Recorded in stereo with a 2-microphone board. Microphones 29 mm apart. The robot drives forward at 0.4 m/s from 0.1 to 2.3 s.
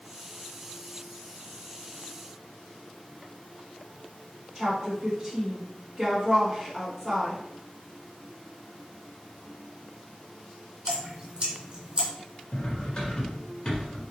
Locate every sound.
4.5 s a woman speaking: 15° right (ahead or behind), 1.3 m
10.9 s dripping: 40° right (ahead or behind), 1.9 m
12.5 s cutlery clinking: 30° left (ahead or behind), 1.4 m